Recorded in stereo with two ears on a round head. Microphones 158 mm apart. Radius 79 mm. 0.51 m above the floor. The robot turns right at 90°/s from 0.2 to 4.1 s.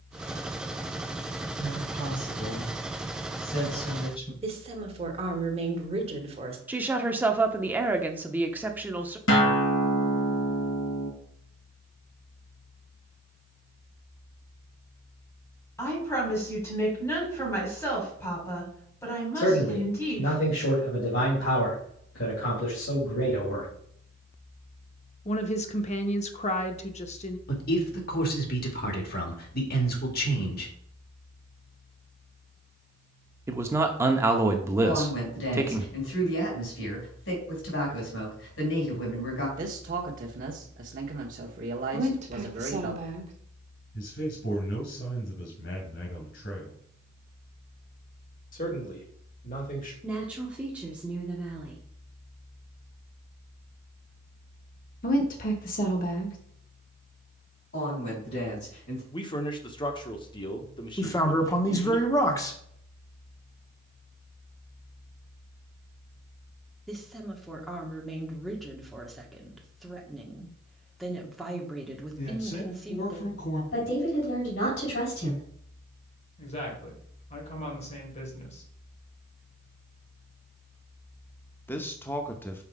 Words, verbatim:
Fantastic, said Smilch. The semaphore arm remained rigid for a She shut herself up in the arrogance of the exceptional. Cir- I promise you to make none for myself, Papa, but I must win Certainly, indeed. nothing short of a divine power could accomplish so great a work. One of his companions cried to Justin. But if the courses be departed from, the ends will change. It was not unalloyed bliss. Along went the dance, Taking and through the atmosphere, thick with tobacco smoke, the native women were got. This talkativeness, as Lincoln himself realized, was a very help. His face bore no signs of his Mad Magum trail. Certainly, nothing sh- Natural features near the valley. I went to pack the saddlebags. On went the dance, and th- We furnished the structural steel, the machine. We found her upon these very rocks. The semaphore arm remained rigid for a second, threatening. Then it vibrated with inconceivable. But David had learned not to trust him. Exactly. I come on the same business. This talkative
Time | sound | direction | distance
1.6 | a woman speaking | 75° right | 4 m
4.4 | a woman speaking | 30° right (ahead or behind) | 1.4 m
6.7 | a woman speaking | 10° right (ahead or behind) | 0.7 m
9.3 | a guitar | 75° left (ahead or behind) | 1.9 m
15.8 | a woman speaking | 15° left (ahead or behind) | 3.5 m
19.4 | a man speaking | 70° left (ahead or behind) | 3 m
25.2 | a woman speaking | 35° left (ahead or behind) | 0.8 m
27.5 | a man speaking | 55° left (ahead or behind) | 1.7 m
33.5 | a man speaking | 15° right (ahead or behind) | 0.8 m
34.9 | a woman speaking | 75° left (ahead or behind) | 3.5 m
39.6 | a man speaking | 45° right (ahead or behind) | 1.2 m
41.9 | a woman speaking | 40° right (ahead or behind) | 1.6 m
43.9 | a man speaking | 65° left (ahead or behind) | 2.5 m
48.5 | a man speaking | 45° left (ahead or behind) | 1.7 m
50.0 | a woman speaking | 5° right (ahead or behind) | 1.3 m
55.0 | a woman speaking | 50° left (ahead or behind) | 1.1 m
57.7 | a woman speaking | 55° left (ahead or behind) | 4 m
59.1 | a man speaking | 25° left (ahead or behind) | 1.0 m
61.0 | a man speaking | 20° left (ahead or behind) | 1.0 m
66.9 | a woman speaking | centre (ahead or behind) | 1.2 m
72.2 | a man speaking | 65° left (ahead or behind) | 4.5 m
73.7 | a woman speaking | 75° left (ahead or behind) | 4 m
76.4 | a woman speaking | 40° left (ahead or behind) | 2.5 m
81.7 | a man speaking | 10° left (ahead or behind) | 0.7 m